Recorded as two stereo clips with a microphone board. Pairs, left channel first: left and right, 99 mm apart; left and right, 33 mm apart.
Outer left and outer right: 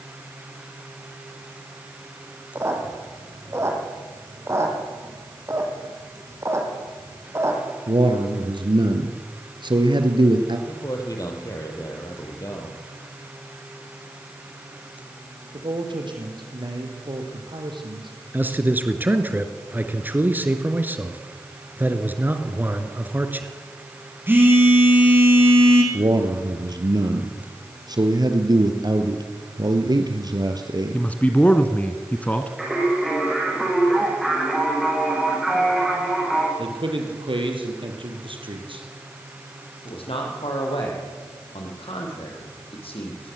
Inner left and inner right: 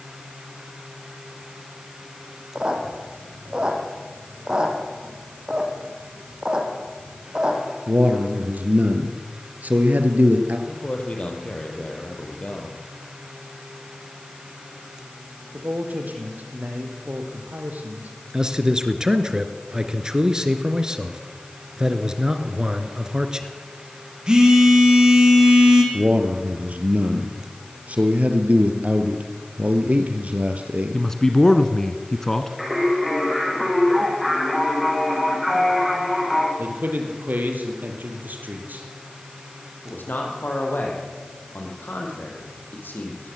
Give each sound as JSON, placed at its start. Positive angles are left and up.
{"t": 2.5, "sound": "a squeak", "side_deg": -25, "distance_m": 4.0}
{"t": 7.9, "sound": "a man speaking", "side_deg": -50, "distance_m": 2.5}
{"t": 10.7, "sound": "a man speaking", "side_deg": 35, "distance_m": 3.5}
{"t": 15.5, "sound": "a man speaking", "side_deg": -55, "distance_m": 4.5}
{"t": 18.3, "sound": "a man speaking", "side_deg": -20, "distance_m": 1.9}
{"t": 24.3, "sound": "a phone buzzing", "side_deg": -20, "distance_m": 4.0}
{"t": 25.9, "sound": "a man speaking", "side_deg": -45, "distance_m": 2.5}
{"t": 30.9, "sound": "a man speaking", "side_deg": 15, "distance_m": 1.1}
{"t": 32.6, "sound": "singing", "side_deg": 0, "distance_m": 9.0}
{"t": 36.6, "sound": "a man speaking", "side_deg": -60, "distance_m": 4.0}
{"t": 39.9, "sound": "a man speaking", "side_deg": 70, "distance_m": 6.5}